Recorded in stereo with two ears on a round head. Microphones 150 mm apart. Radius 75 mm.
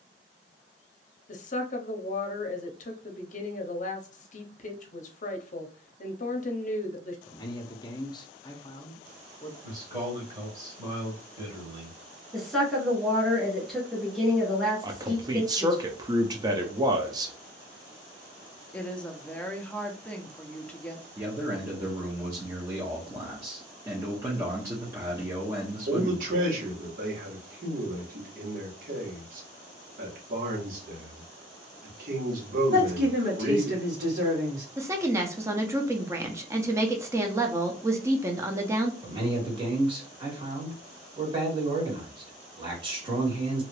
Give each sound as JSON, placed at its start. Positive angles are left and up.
{"t": 1.3, "sound": "a woman speaking", "side_deg": 45, "distance_m": 0.7}
{"t": 7.3, "sound": "a man speaking", "side_deg": 25, "distance_m": 0.7}
{"t": 9.6, "sound": "a man speaking", "side_deg": -25, "distance_m": 1.6}
{"t": 12.3, "sound": "a woman speaking", "side_deg": 0, "distance_m": 1.3}
{"t": 14.8, "sound": "a man speaking", "side_deg": -25, "distance_m": 0.6}
{"t": 18.7, "sound": "a woman speaking", "side_deg": 5, "distance_m": 0.6}
{"t": 21.2, "sound": "a man speaking", "side_deg": -20, "distance_m": 0.9}
{"t": 25.9, "sound": "a man speaking", "side_deg": -55, "distance_m": 1.6}
{"t": 32.7, "sound": "a woman speaking", "side_deg": -50, "distance_m": 1.5}
{"t": 34.8, "sound": "a woman speaking", "side_deg": -15, "distance_m": 0.7}
{"t": 39.0, "sound": "a man speaking", "side_deg": -30, "distance_m": 1.7}